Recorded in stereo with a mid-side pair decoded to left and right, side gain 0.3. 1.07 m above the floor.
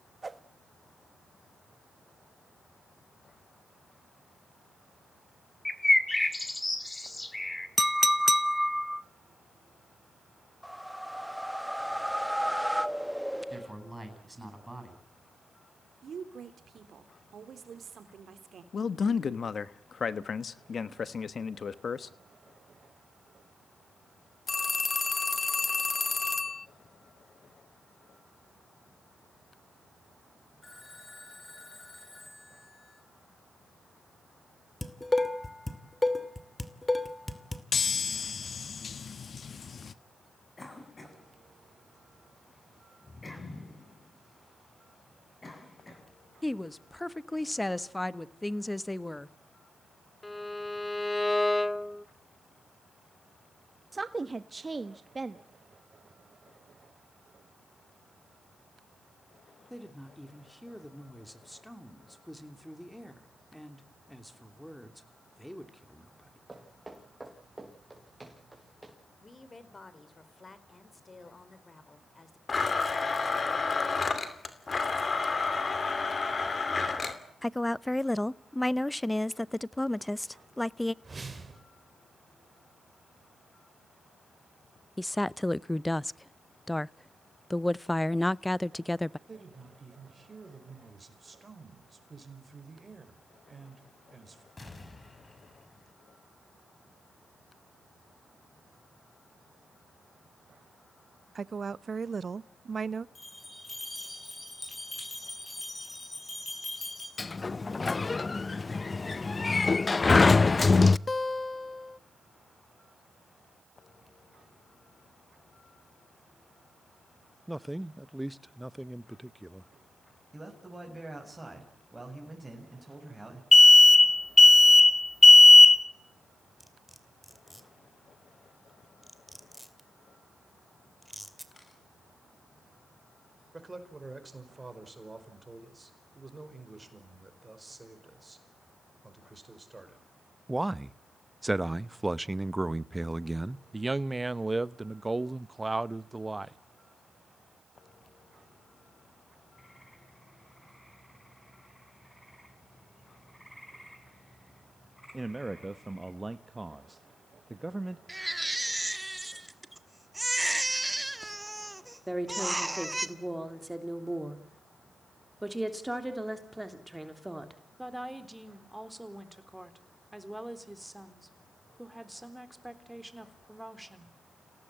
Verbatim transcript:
Therefore, light is not a body. You great people always lose something by scanning. Well done, good mother, cried the prince, again thrusting his hand into his purse. He was perfectly satisfied with things as they were. Something had changed Bennett. They did not even hear the noise of stones whizzing through the air, and as for words, they would kill nobody. Wee red bodies were flat and still on the gravel as the... I go out very little. My notion is that the diplomatist, like the... He sat till it grew dusk, dark, the wood fire not gathered together by... They did not even hear the noise of stones whizzing through the air, and as for... I go out very little. My note... Nothing, at least nothing in particular. He left the white bear outside while he went in and told her how... Recollect what our excellent father so often told us. It was no Englishman that thus saved us. Monte Cristo started. Why? Said I, flushing and growing pale again. The young man lived in a golden cloud of delight. In America, from a like cause, the government... Barry turned his face to the wall and said no more. But he had started a less pleasant train of thought. Vadaidin also went to court, as well as his sons, who had some expectation of promotion.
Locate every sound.
0.2 s a whoosh: 35° right, 1.1 m
5.7 s a bird: 20° left, 1.9 m
7.8 s a clink: straight ahead, 0.6 m
10.6 s a whoosh: straight ahead, 1.4 m
13.5 s a man speaking: 15° right, 10 m
16.0 s a woman speaking: 70° right, 3 m
18.7 s a man speaking: 60° left, 1.2 m
24.5 s a phone ringing: 45° left, 0.7 m
30.6 s a phone ringing: 30° left, 7.5 m
34.8 s dishes clattering: 20° left, 2.5 m
37.7 s a chime: 60° left, 0.9 m
40.6 s a cough: 35° left, 8.5 m
46.4 s a woman speaking: 15° left, 1.2 m
50.2 s a violin: 20° left, 0.8 m
53.9 s a woman speaking: 35° right, 1.1 m
59.7 s a woman speaking: 5° left, 3 m
66.5 s footsteps: 20° right, 5.5 m
69.2 s a woman speaking: 35° left, 3.5 m
72.5 s a blender: 45° left, 3 m
77.4 s a woman speaking: 15° left, 0.6 m
81.0 s a whoosh: 35° right, 3.5 m
85.0 s a woman speaking: 15° left, 0.5 m
89.3 s a woman speaking: 35° right, 5 m
94.6 s an explosion: 35° left, 4.5 m
101.3 s a woman speaking: 55° right, 0.8 m
103.2 s a bell: 30° left, 10 m
107.2 s a sliding door: 40° left, 0.5 m
111.1 s a guitar: 35° left, 1.2 m
117.5 s a man speaking: 10° right, 0.8 m
120.3 s a man speaking: 20° right, 5.5 m
123.5 s an alarm: 25° left, 1.7 m
126.6 s cutlery clinking: straight ahead, 2.5 m
131.5 s a camera shutter: 40° left, 7 m
133.5 s a man speaking: 25° right, 5.5 m
140.5 s a man speaking: 20° right, 0.8 m
143.7 s a man speaking: 25° right, 0.9 m
149.6 s a bird: straight ahead, 6 m
155.1 s a man speaking: 25° right, 1.0 m
158.1 s a baby crying: 15° right, 1.4 m
162.1 s a woman speaking: 10° right, 3.5 m
167.8 s a woman speaking: 5° right, 3.5 m